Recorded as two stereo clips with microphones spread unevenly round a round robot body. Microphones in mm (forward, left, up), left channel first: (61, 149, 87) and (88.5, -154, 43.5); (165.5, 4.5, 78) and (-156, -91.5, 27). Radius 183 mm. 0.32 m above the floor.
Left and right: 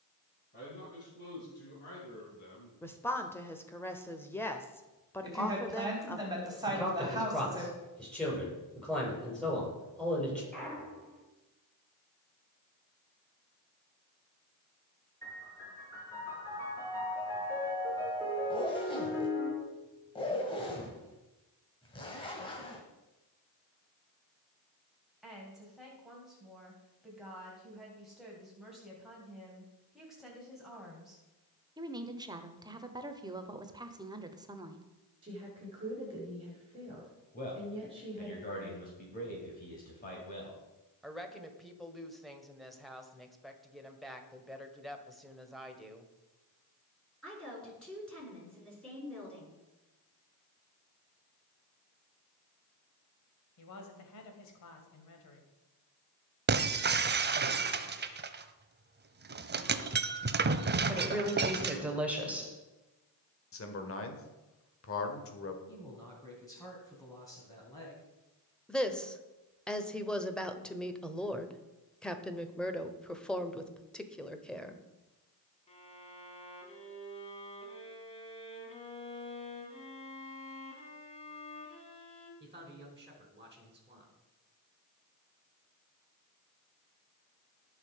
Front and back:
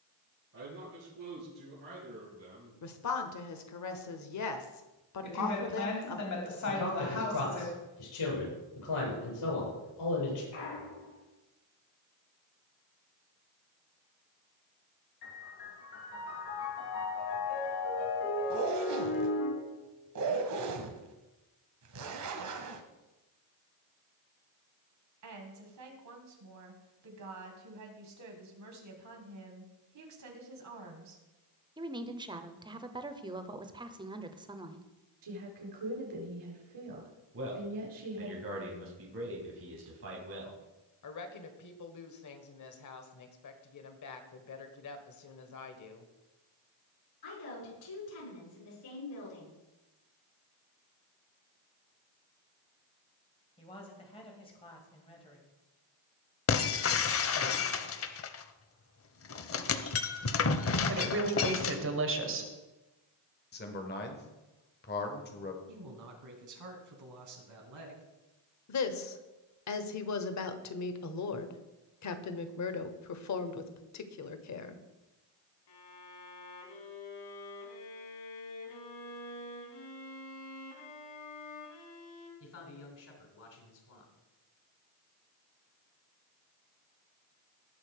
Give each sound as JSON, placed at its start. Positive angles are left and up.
{"t": 0.5, "sound": "a man speaking", "azimuth_deg": 160, "distance_m": 6.5}
{"t": 2.8, "sound": "a woman speaking", "azimuth_deg": 5, "distance_m": 1.1}
{"t": 5.2, "sound": "a woman speaking", "azimuth_deg": -15, "distance_m": 3.0}
{"t": 6.7, "sound": "a man speaking", "azimuth_deg": 10, "distance_m": 7.5}
{"t": 10.5, "sound": "a clunk", "azimuth_deg": 10, "distance_m": 5.5}
{"t": 15.2, "sound": "a piano", "azimuth_deg": 15, "distance_m": 7.5}
{"t": 18.5, "sound": "a zipper", "azimuth_deg": 170, "distance_m": 1.4}
{"t": 25.2, "sound": "a woman speaking", "azimuth_deg": -170, "distance_m": 3.0}
{"t": 31.8, "sound": "a woman speaking", "azimuth_deg": -125, "distance_m": 1.0}
{"t": 35.2, "sound": "a woman speaking", "azimuth_deg": -160, "distance_m": 5.0}
{"t": 37.3, "sound": "a man speaking", "azimuth_deg": 160, "distance_m": 3.0}
{"t": 41.0, "sound": "a woman speaking", "azimuth_deg": 0, "distance_m": 1.8}
{"t": 47.2, "sound": "a woman speaking", "azimuth_deg": 5, "distance_m": 6.0}
{"t": 53.6, "sound": "a man speaking", "azimuth_deg": 95, "distance_m": 2.5}
{"t": 56.5, "sound": "breaking glass", "azimuth_deg": -35, "distance_m": 0.9}
{"t": 60.9, "sound": "a woman speaking", "azimuth_deg": -160, "distance_m": 1.8}
{"t": 63.5, "sound": "a man speaking", "azimuth_deg": 70, "distance_m": 1.8}
{"t": 65.7, "sound": "a man speaking", "azimuth_deg": 175, "distance_m": 3.5}
{"t": 68.7, "sound": "a woman speaking", "azimuth_deg": 0, "distance_m": 1.3}
{"t": 75.7, "sound": "a violin", "azimuth_deg": 25, "distance_m": 2.5}
{"t": 82.4, "sound": "a man speaking", "azimuth_deg": -15, "distance_m": 3.0}